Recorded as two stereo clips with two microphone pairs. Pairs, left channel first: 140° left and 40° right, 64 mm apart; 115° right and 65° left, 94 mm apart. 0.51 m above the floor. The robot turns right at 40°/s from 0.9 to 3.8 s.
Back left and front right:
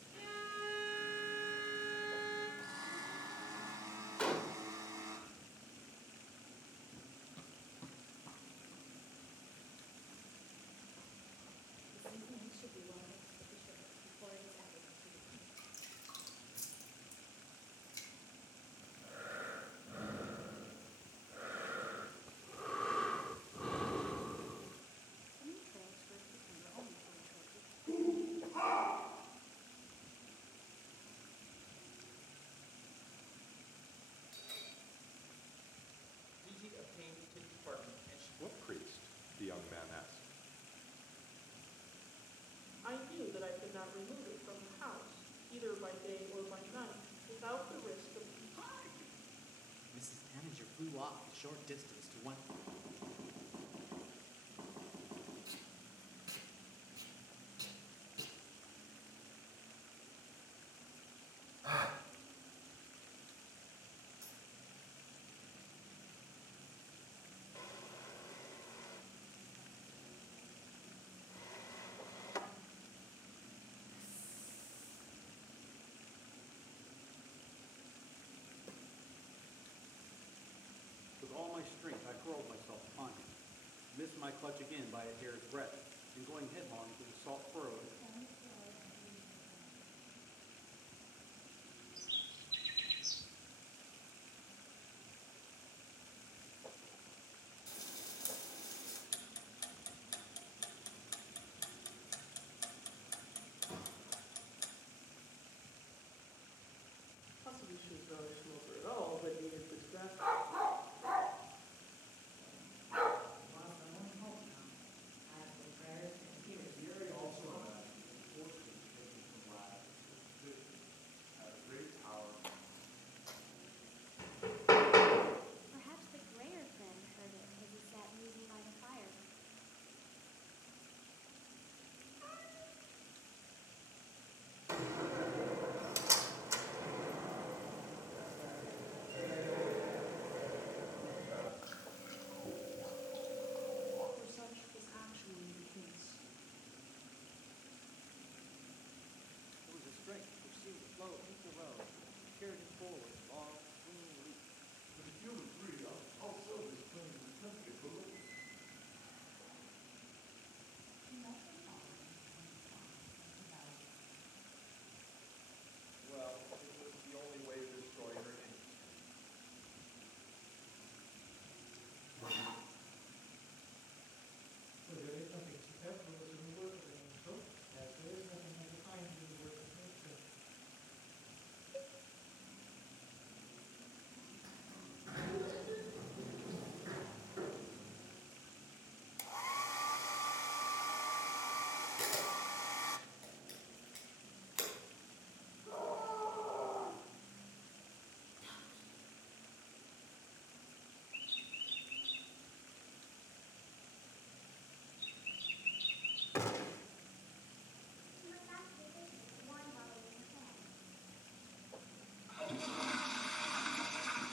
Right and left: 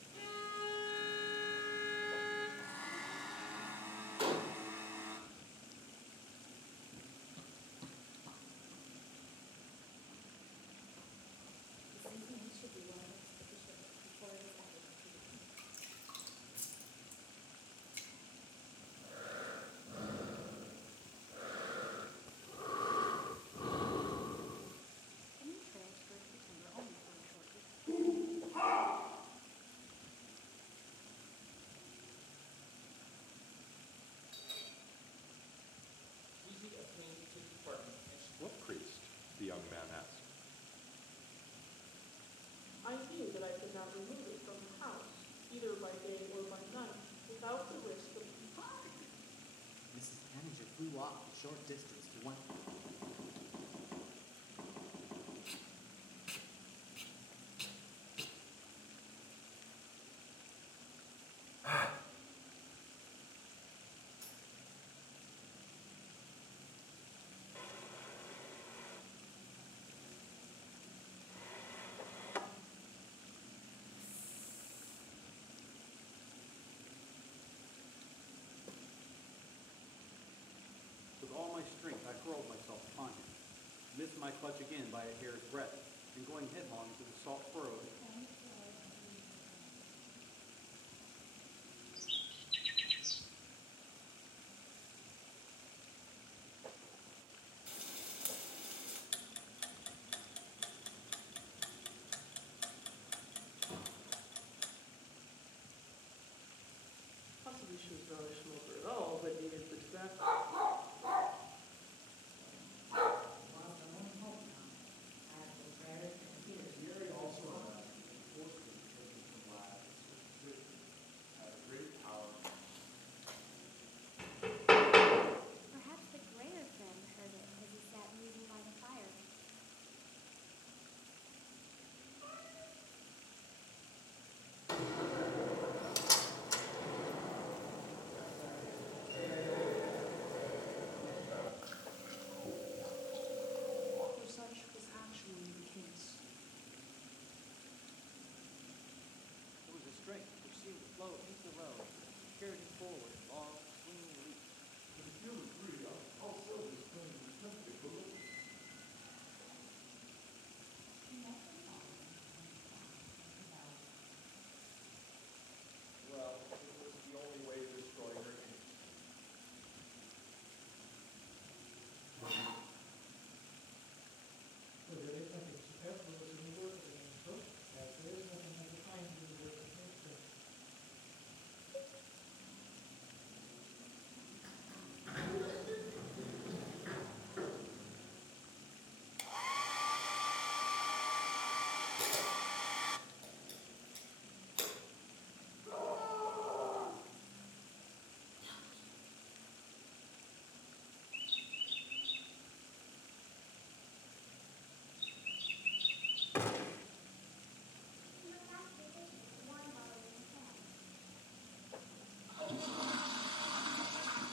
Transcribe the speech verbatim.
What priest? The young man asked. I knew that I could not remove it from the house, either by day or by night, without the risk of confinement. Missus Anninger flew off a short distance to one... With all my strength, I hurled myself upon him, missed my clutch again by a hair's breadth, and going headlong into the salt furrow. Possibly shouldn't relish smoker at all, but needed the tobacco. Carried it forward, long, swinging leap. But if you'll agree, I'll, I'll sell this thing in the country for little. Well, it was the only way to destroy her image. So there is nothing superfluous in the work of an angel, as there is nothing undefined in the work of nature.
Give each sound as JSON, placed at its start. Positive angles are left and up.
{"t": 0.1, "sound": "a violin", "azimuth_deg": -100, "distance_m": 1.7}
{"t": 2.6, "sound": "a blender", "azimuth_deg": -55, "distance_m": 1.1}
{"t": 4.2, "sound": "a gunshot", "azimuth_deg": 70, "distance_m": 1.1}
{"t": 6.9, "sound": "running footsteps", "azimuth_deg": 50, "distance_m": 0.6}
{"t": 11.9, "sound": "a woman speaking", "azimuth_deg": 35, "distance_m": 1.8}
{"t": 15.6, "sound": "dripping", "azimuth_deg": 130, "distance_m": 1.7}
{"t": 18.8, "sound": "breathing", "azimuth_deg": 20, "distance_m": 1.2}
{"t": 22.3, "sound": "breathing", "azimuth_deg": -140, "distance_m": 0.5}
{"t": 25.4, "sound": "a woman speaking", "azimuth_deg": 180, "distance_m": 0.8}
{"t": 27.9, "sound": "a shout", "azimuth_deg": 180, "distance_m": 1.2}
{"t": 34.3, "sound": "a bell", "azimuth_deg": 50, "distance_m": 3.0}
{"t": 36.4, "sound": "a man speaking", "azimuth_deg": 45, "distance_m": 1.6}
{"t": 38.4, "sound": "a man speaking", "azimuth_deg": -175, "distance_m": 0.7}
{"t": 42.8, "sound": "a woman speaking", "azimuth_deg": -110, "distance_m": 2.0}
{"t": 48.5, "sound": "a man speaking", "azimuth_deg": -120, "distance_m": 1.0}
{"t": 52.5, "sound": "knocking", "azimuth_deg": -20, "distance_m": 2.5}
{"t": 55.5, "sound": "tape being pulled", "azimuth_deg": -25, "distance_m": 1.4}
{"t": 61.6, "sound": "a gasp", "azimuth_deg": -50, "distance_m": 0.7}
{"t": 64.2, "sound": "a dropped coin", "azimuth_deg": 5, "distance_m": 3.0}
{"t": 67.5, "sound": "a drawer", "azimuth_deg": 175, "distance_m": 0.5}
{"t": 73.9, "sound": "a hiss", "azimuth_deg": 60, "distance_m": 4.0}
{"t": 78.7, "sound": "a snare drum", "azimuth_deg": 15, "distance_m": 0.6}
{"t": 81.2, "sound": "a man speaking", "azimuth_deg": 5, "distance_m": 1.0}
{"t": 88.0, "sound": "a woman speaking", "azimuth_deg": 105, "distance_m": 5.5}
{"t": 92.0, "sound": "a bird", "azimuth_deg": -35, "distance_m": 0.8}
{"t": 97.7, "sound": "frying", "azimuth_deg": 140, "distance_m": 2.0}
{"t": 99.1, "sound": "ticking", "azimuth_deg": 165, "distance_m": 0.9}
{"t": 103.7, "sound": "a thud", "azimuth_deg": 95, "distance_m": 4.0}
{"t": 107.5, "sound": "a woman speaking", "azimuth_deg": 135, "distance_m": 1.4}
{"t": 110.2, "sound": "a dog barking", "azimuth_deg": 35, "distance_m": 1.9}
{"t": 113.4, "sound": "a man speaking", "azimuth_deg": 30, "distance_m": 5.0}
{"t": 116.6, "sound": "a man speaking", "azimuth_deg": 20, "distance_m": 3.5}
{"t": 122.4, "sound": "footsteps", "azimuth_deg": -165, "distance_m": 0.7}
{"t": 124.2, "sound": "hammering", "azimuth_deg": 160, "distance_m": 0.8}
{"t": 125.7, "sound": "a woman speaking", "azimuth_deg": 25, "distance_m": 0.9}
{"t": 132.2, "sound": "a cat meowing", "azimuth_deg": 40, "distance_m": 1.4}
{"t": 134.7, "sound": "a door slam", "azimuth_deg": -70, "distance_m": 1.2}
{"t": 141.6, "sound": "chewing", "azimuth_deg": 110, "distance_m": 1.4}
{"t": 144.2, "sound": "a woman speaking", "azimuth_deg": 155, "distance_m": 1.2}
{"t": 149.7, "sound": "a man speaking", "azimuth_deg": -10, "distance_m": 0.7}
{"t": 154.9, "sound": "a man speaking", "azimuth_deg": 45, "distance_m": 4.5}
{"t": 158.1, "sound": "a squeak", "azimuth_deg": 80, "distance_m": 6.0}
{"t": 161.0, "sound": "a woman speaking", "azimuth_deg": 60, "distance_m": 4.0}
{"t": 166.0, "sound": "a man speaking", "azimuth_deg": -160, "distance_m": 2.5}
{"t": 172.2, "sound": "a guitar", "azimuth_deg": 105, "distance_m": 4.5}
{"t": 174.9, "sound": "a man speaking", "azimuth_deg": 60, "distance_m": 5.0}
{"t": 181.7, "sound": "a cowbell", "azimuth_deg": -130, "distance_m": 0.9}
{"t": 184.4, "sound": "a sliding door", "azimuth_deg": -20, "distance_m": 2.0}
{"t": 189.2, "sound": "a hair dryer", "azimuth_deg": 165, "distance_m": 0.5}
{"t": 192.0, "sound": "a camera shutter", "azimuth_deg": 45, "distance_m": 3.5}
{"t": 195.7, "sound": "a scream", "azimuth_deg": 150, "distance_m": 2.5}
{"t": 198.4, "sound": "whispering", "azimuth_deg": 60, "distance_m": 4.5}
{"t": 201.1, "sound": "a bird", "azimuth_deg": 180, "distance_m": 0.9}
{"t": 206.3, "sound": "a gunshot", "azimuth_deg": 180, "distance_m": 0.6}
{"t": 208.2, "sound": "a woman speaking", "azimuth_deg": 85, "distance_m": 4.0}
{"t": 212.3, "sound": "a toilet flushing", "azimuth_deg": 55, "distance_m": 0.6}